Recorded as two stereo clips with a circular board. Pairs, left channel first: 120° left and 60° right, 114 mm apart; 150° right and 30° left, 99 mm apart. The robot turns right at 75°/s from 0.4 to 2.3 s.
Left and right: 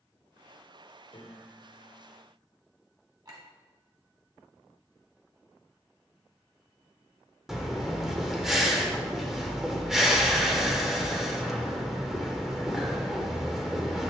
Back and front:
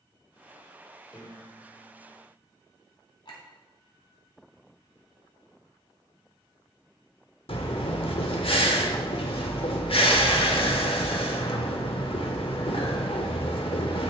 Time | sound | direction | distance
1.1 | a piano | 155° left | 3 m
3.2 | a clink | 115° right | 2.5 m
7.5 | breathing | 145° right | 0.9 m